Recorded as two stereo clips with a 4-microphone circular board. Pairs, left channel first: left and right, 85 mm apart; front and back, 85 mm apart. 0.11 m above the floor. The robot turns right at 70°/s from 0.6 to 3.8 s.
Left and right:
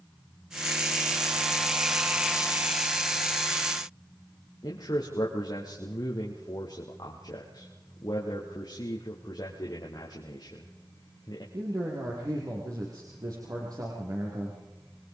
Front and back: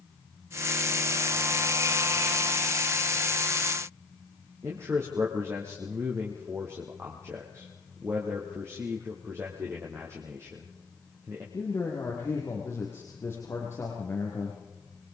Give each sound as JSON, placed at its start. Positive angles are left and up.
{"t": 4.6, "sound": "a man speaking", "azimuth_deg": 125, "distance_m": 3.5}
{"t": 11.5, "sound": "a man speaking", "azimuth_deg": -55, "distance_m": 4.5}